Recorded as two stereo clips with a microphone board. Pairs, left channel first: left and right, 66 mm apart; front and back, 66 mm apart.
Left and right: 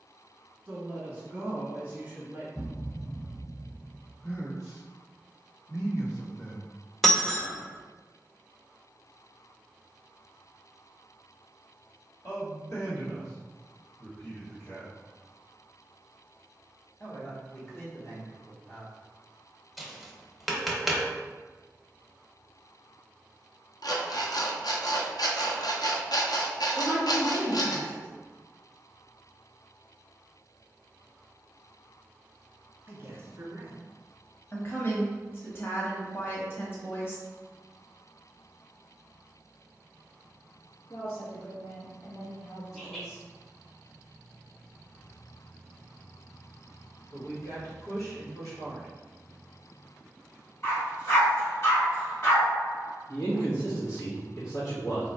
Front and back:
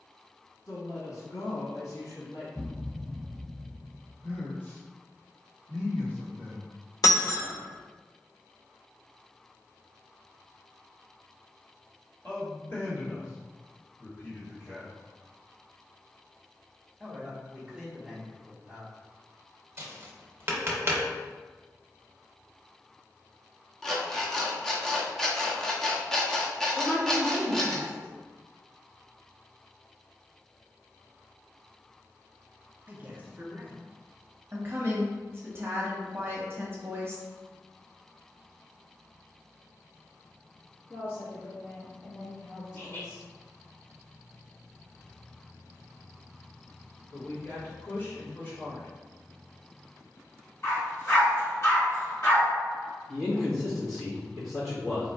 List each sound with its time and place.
0.7 s a woman speaking: 15° right, 1.4 m
2.5 s a thud: 155° left, 0.6 m
4.2 s a man speaking: 55° left, 1.9 m
7.0 s breaking glass: straight ahead, 1.1 m
12.2 s a man speaking: 50° left, 1.8 m
17.0 s a man speaking: 110° left, 1.1 m
19.8 s tapping: 175° left, 0.7 m
23.8 s an alarm clock: 80° left, 0.6 m
26.8 s a woman speaking: 40° left, 0.9 m
32.9 s a man speaking: 125° right, 0.8 m
34.5 s a woman speaking: 135° left, 1.0 m
40.9 s a woman speaking: 55° left, 1.0 m
42.7 s laughter: 5° left, 1.1 m
47.1 s a woman speaking: 55° left, 1.8 m
50.6 s a dog barking: 45° left, 1.9 m
53.1 s a man speaking: 50° left, 1.1 m